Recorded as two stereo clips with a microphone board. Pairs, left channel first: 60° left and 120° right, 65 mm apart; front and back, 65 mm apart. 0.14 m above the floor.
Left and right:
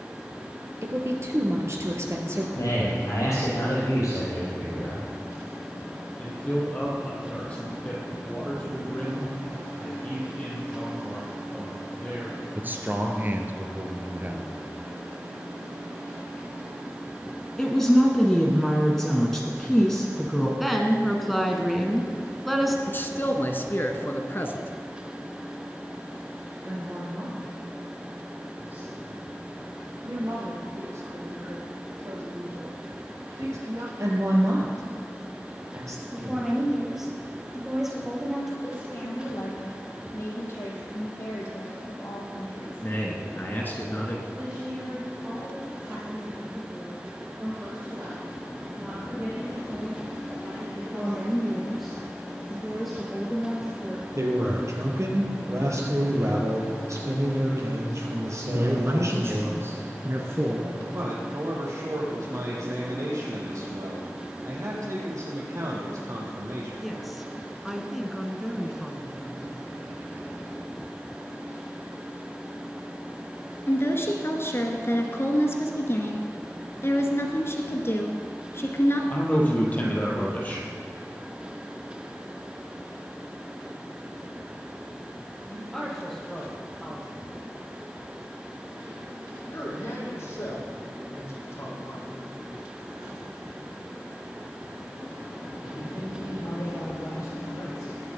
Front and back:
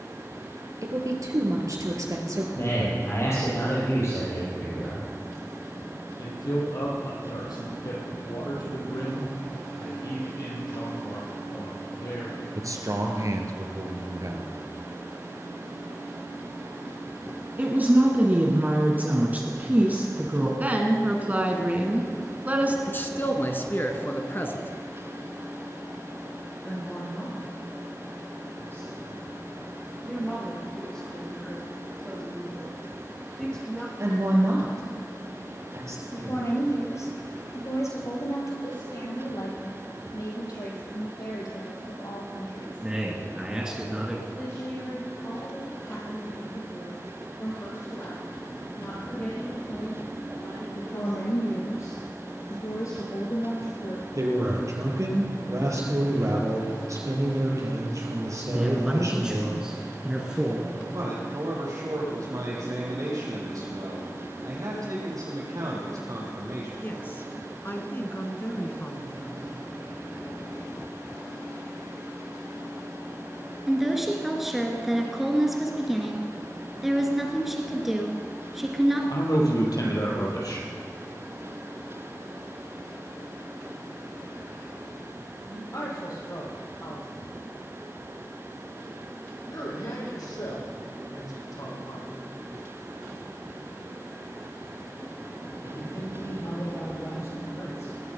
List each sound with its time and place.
0.8 s a woman speaking: 160° right, 3 m
2.5 s a man speaking: 40° left, 4.5 m
6.2 s a man speaking: 10° right, 4 m
12.6 s a man speaking: 175° right, 2 m
17.6 s a woman speaking: 140° left, 1.6 m
20.6 s a woman speaking: 150° left, 1.8 m
22.9 s a man speaking: 30° left, 1.5 m
26.6 s a woman speaking: 60° right, 6 m
30.1 s a woman speaking: 80° right, 6 m
34.0 s a woman speaking: 145° right, 4 m
36.1 s a woman speaking: 35° right, 3 m
38.6 s a woman speaking: 15° left, 5 m
42.8 s a man speaking: 105° left, 2.5 m
44.4 s a woman speaking: 45° right, 5 m
50.8 s a woman speaking: 30° right, 2 m
54.1 s a man speaking: 150° right, 4 m
58.5 s a man speaking: 110° right, 1.9 m
60.9 s a man speaking: 155° right, 6 m
66.8 s a woman speaking: 30° right, 1.8 m
73.7 s a woman speaking: 90° left, 2 m
79.1 s a man speaking: 5° right, 4 m
85.5 s a man speaking: 25° right, 4.5 m
89.5 s a man speaking: 15° left, 5.5 m
95.6 s a man speaking: 25° left, 4.5 m